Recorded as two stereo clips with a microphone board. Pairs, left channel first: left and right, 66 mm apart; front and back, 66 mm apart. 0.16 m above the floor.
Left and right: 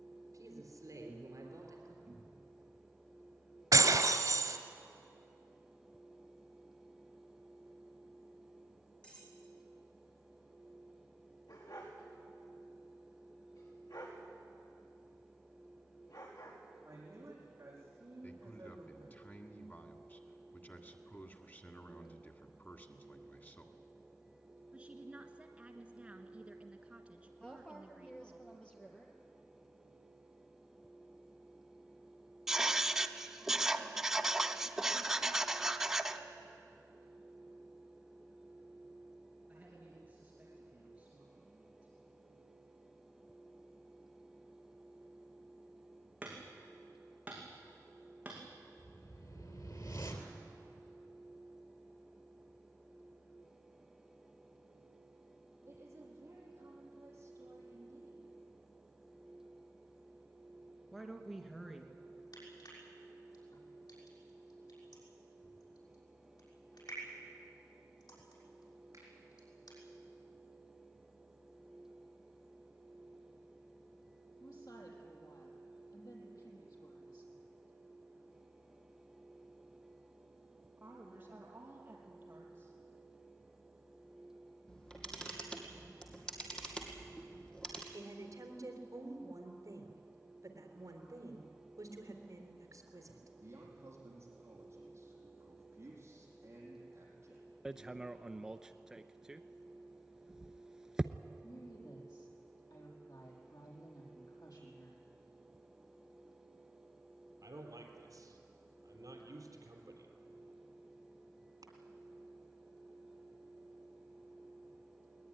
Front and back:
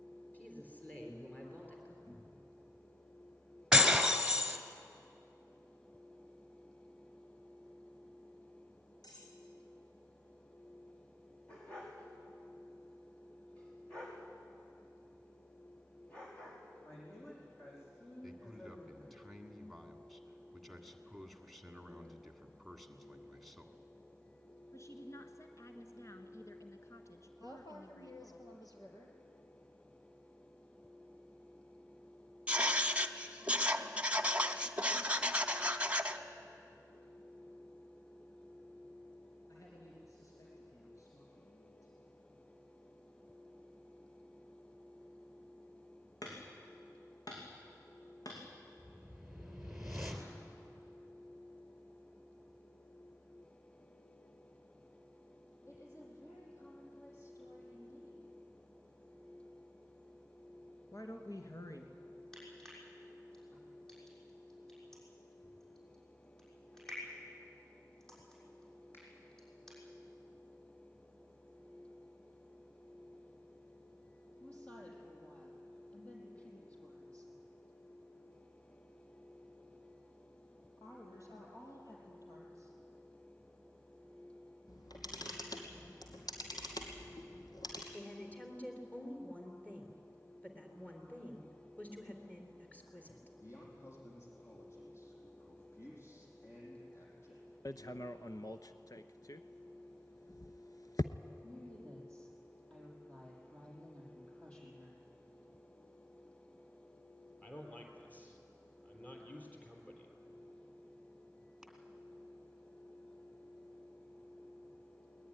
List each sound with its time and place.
0.3 s a man speaking: 65° right, 3.5 m
2.1 s a cupboard door: 35° right, 3.5 m
3.7 s breaking glass: 95° right, 1.6 m
9.0 s cutlery clinking: 15° left, 5 m
11.5 s a dog barking: 70° left, 6.5 m
16.9 s a man speaking: 40° right, 9 m
18.2 s a man speaking: 95° left, 1.7 m
24.7 s a woman speaking: 20° right, 1.6 m
27.4 s a woman speaking: 15° left, 3.5 m
32.5 s writing: 165° right, 0.9 m
39.5 s a man speaking: 25° right, 3 m
46.2 s hammering: 20° right, 5 m
48.8 s a whoosh: 100° left, 3 m
55.7 s a woman speaking: 40° right, 7 m
60.9 s a woman speaking: 5° left, 2.5 m
62.3 s crushing: 85° left, 6 m
68.9 s a finger snap: 50° right, 7.5 m
74.4 s a woman speaking: 70° left, 5 m
80.8 s a woman speaking: 30° right, 4 m
84.7 s a camera shutter: 10° left, 3 m
87.9 s a woman speaking: 65° right, 3.5 m
93.4 s a man speaking: 40° right, 5 m
97.7 s hammering: 10° right, 0.8 m
101.4 s a woman speaking: 75° left, 6 m
107.4 s a man speaking: 60° right, 3.5 m
111.6 s crushing: 90° right, 2.5 m